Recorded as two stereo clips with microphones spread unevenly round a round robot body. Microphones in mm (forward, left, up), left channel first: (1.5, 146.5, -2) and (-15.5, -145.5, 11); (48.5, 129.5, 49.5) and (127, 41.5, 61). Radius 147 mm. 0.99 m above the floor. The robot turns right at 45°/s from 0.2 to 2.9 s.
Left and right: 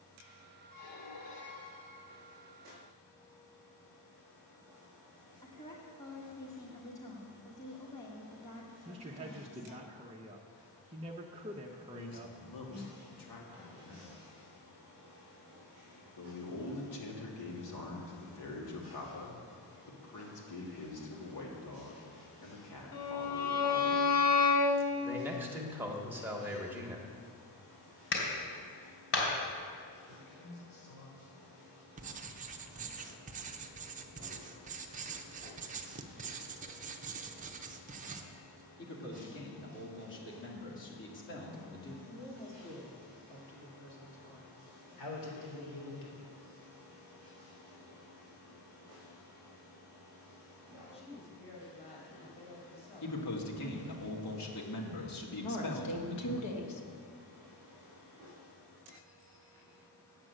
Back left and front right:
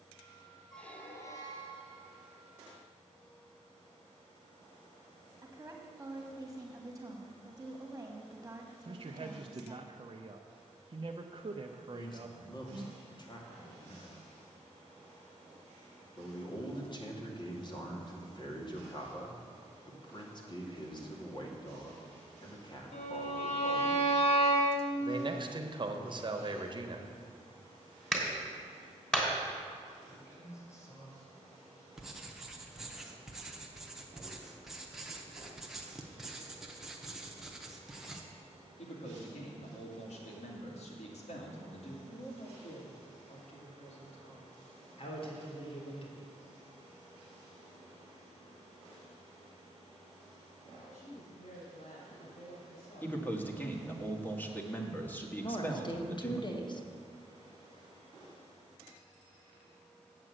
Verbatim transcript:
A correct forward facing of the tunnel would do away with the dark. Mister Hedges did not hurry up. He never could have hurried up. Loves tractor. Though the old enchanter gave his arm to the fairy Jocapa, the prince gave his to the white dog, and the cat followed along. They next intoned the Salve Regina. He proposed again that all Bolshevik members should be expelled from the Duma. No more clear up to the present time. How it had been made. He proposed again that all Bolshevik members should be expelled from the Duma. Two days.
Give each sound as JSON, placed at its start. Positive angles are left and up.
{"t": 0.7, "sound": "a squeak", "azimuth_deg": 45, "distance_m": 2.5}
{"t": 5.4, "sound": "a woman speaking", "azimuth_deg": 20, "distance_m": 1.6}
{"t": 8.8, "sound": "a man speaking", "azimuth_deg": -30, "distance_m": 0.7}
{"t": 11.9, "sound": "a man speaking", "azimuth_deg": 85, "distance_m": 2.0}
{"t": 16.2, "sound": "a man speaking", "azimuth_deg": 90, "distance_m": 2.5}
{"t": 22.9, "sound": "a violin", "azimuth_deg": 125, "distance_m": 2.5}
{"t": 25.0, "sound": "a man speaking", "azimuth_deg": -10, "distance_m": 1.3}
{"t": 28.1, "sound": "a clap", "azimuth_deg": 45, "distance_m": 3.0}
{"t": 30.1, "sound": "a man speaking", "azimuth_deg": 70, "distance_m": 5.0}
{"t": 32.0, "sound": "writing", "azimuth_deg": -140, "distance_m": 0.6}
{"t": 38.8, "sound": "a man speaking", "azimuth_deg": 135, "distance_m": 2.5}
{"t": 42.1, "sound": "a woman speaking", "azimuth_deg": 130, "distance_m": 2.5}
{"t": 45.0, "sound": "a man speaking", "azimuth_deg": 100, "distance_m": 3.5}
{"t": 50.9, "sound": "a woman speaking", "azimuth_deg": 155, "distance_m": 4.0}
{"t": 53.0, "sound": "a man speaking", "azimuth_deg": 60, "distance_m": 1.8}
{"t": 55.4, "sound": "a woman speaking", "azimuth_deg": 95, "distance_m": 1.5}